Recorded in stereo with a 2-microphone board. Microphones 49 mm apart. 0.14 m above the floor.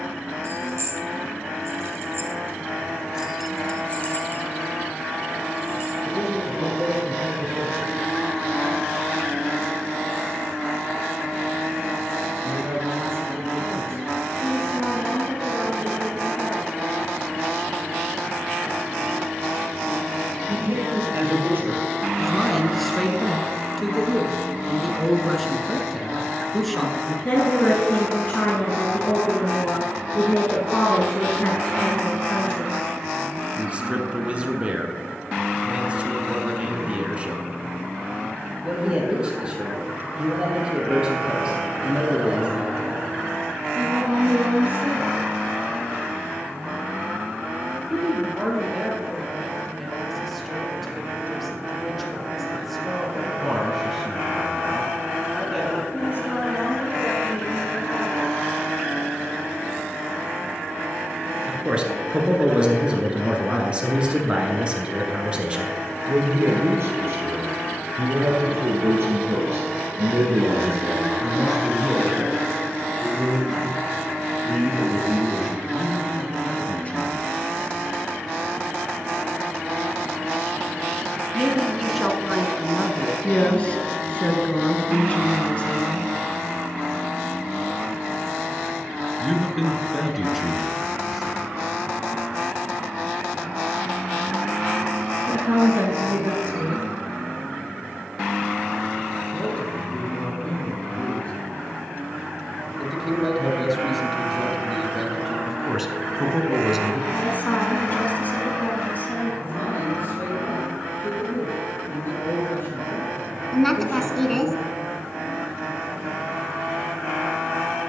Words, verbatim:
A line straight ahead to Duluth and the old Russian freight carrier who shot at the Senators came from China and the Opium War would make it follow to attack enemy countries. We stripped the Whizzer bare. Plans to recover and the airship. When we had reached the shore, he went up into a birchen post and made a lens in our direction. How long did the lens stay? He didn't hardly ever. Alex is straight to the news and rituals that swell the corn she smelled. However, he was not alone with Japanese Of course, Popopo wasn't visible to North Wildly, so we stood by and listened to their conversation. When he had reached the shore, he went up into a birchen post and made the lines that unless the war held, it remains with me. We that would be or should anything happen to me. Maybe we shall find another. Yes, said Garth, reaching in his hand. You have been badly treated, said Garth. But how is that to live up to? Ultimately, nothing is. The Decaturite had less reason to exult in the advantage, and of course, Popopo was on the high side of the justice of the peasant, so a line straight ahead to Duluth and the old Russian freight carrier. And not to Bastidas.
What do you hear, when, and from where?
0.4 s keys jangling: 75° right (ahead or behind), 3.5 m; by 5.9 s 55° left (ahead or behind), 3.5 m
6.0 s a man speaking: 10° right (ahead or behind), 3 m
12.4 s a man speaking: 65° right (ahead or behind), 3.5 m
14.4 s a woman speaking: 10° left (ahead or behind), 2.5 m
20.5 s a man speaking: 50° right (ahead or behind), 3.5 m
22.2 s a man speaking: centre (ahead or behind), 1.4 m
27.2 s a woman speaking: 35° left (ahead or behind), 1.8 m
33.6 s a man speaking: 25° right (ahead or behind), 1.2 m
38.6 s a man speaking: 25° right (ahead or behind), 4 m
43.7 s a woman speaking: 35° right (ahead or behind), 2 m
47.9 s a woman speaking: centre (ahead or behind), 2.5 m
53.4 s a man speaking: 5° right (ahead or behind), 1.8 m
55.9 s a woman speaking: 45° left (ahead or behind), 3.5 m
61.5 s a man speaking: 20° right (ahead or behind), 2 m
66.1 s a man speaking: 60° right (ahead or behind), 2.5 m
71.2 s a man speaking: centre (ahead or behind), 3.5 m
75.7 s a man speaking: 25° left (ahead or behind), 1.5 m
81.3 s a woman speaking: centre (ahead or behind), 1.4 m
83.2 s a woman speaking: 25° left (ahead or behind), 1.7 m
89.2 s a man speaking: 5° right (ahead or behind), 1.5 m
95.3 s a woman speaking: 50° right (ahead or behind), 2 m
99.3 s a man speaking: 25° left (ahead or behind), 3 m
102.8 s a man speaking: centre (ahead or behind), 2 m
105.5 s a man speaking: 10° right (ahead or behind), 1.3 m
107.1 s a woman speaking: 35° left (ahead or behind), 1.3 m
109.4 s a man speaking: 50° left (ahead or behind), 5.5 m
113.5 s a woman speaking: 5° left (ahead or behind), 1.1 m